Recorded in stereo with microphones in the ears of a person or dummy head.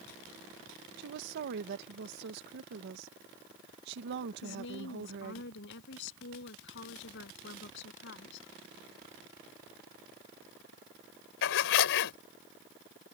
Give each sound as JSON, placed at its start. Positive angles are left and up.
{"t": 1.0, "sound": "a woman speaking", "side_deg": -65}
{"t": 4.4, "sound": "a woman speaking", "side_deg": 65}
{"t": 11.4, "sound": "a zipper", "side_deg": 60}